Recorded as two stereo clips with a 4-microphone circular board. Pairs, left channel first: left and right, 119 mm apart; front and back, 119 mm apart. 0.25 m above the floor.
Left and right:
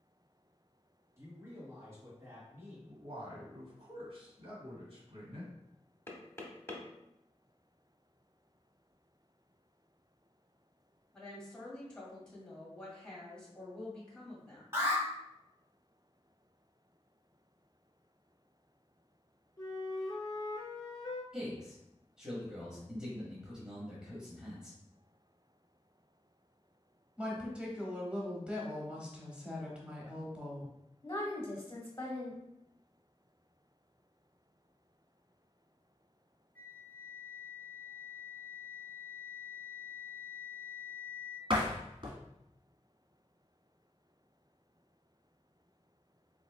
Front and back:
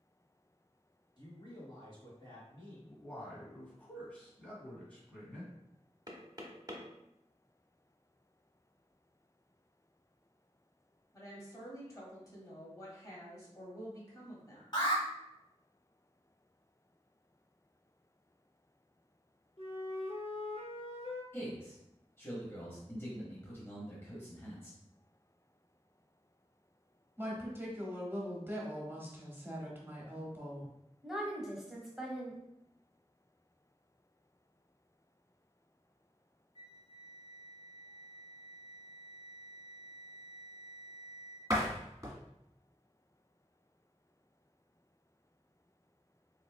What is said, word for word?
Do you realize what that means? Why, of course, that would explain it. But I am sorely troubled to know what has or will become of them. Pigs, shrilled the girls, indignantly putting on their coats and hats. My particular little devil must have sat at my elbow. Not in distance, but in...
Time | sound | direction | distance
1.2 | a man speaking | 35° right | 1.9 m
2.9 | a man speaking | 75° right | 1.8 m
6.1 | knocking | 145° left | 0.7 m
11.1 | a woman speaking | 15° left | 1.5 m
14.7 | an alarm | 30° right | 1.2 m
19.6 | a flute | 35° left | 0.6 m
21.3 | a man speaking | 15° right | 1.0 m
27.2 | a woman speaking | 155° right | 1.0 m
31.0 | a woman speaking | 100° left | 1.0 m
36.5 | a flute | 15° left | 1.8 m
41.5 | a door slam | 120° right | 1.5 m